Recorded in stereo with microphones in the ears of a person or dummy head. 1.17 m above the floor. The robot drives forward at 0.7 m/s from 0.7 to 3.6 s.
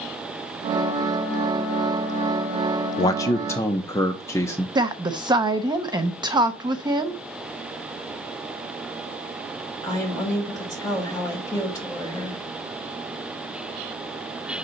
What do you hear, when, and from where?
3.0 s a man speaking: 15° left (ahead or behind), 0.5 m
4.8 s a woman speaking: 15° right (ahead or behind), 0.5 m
9.8 s a woman speaking: 20° left (ahead or behind), 3.5 m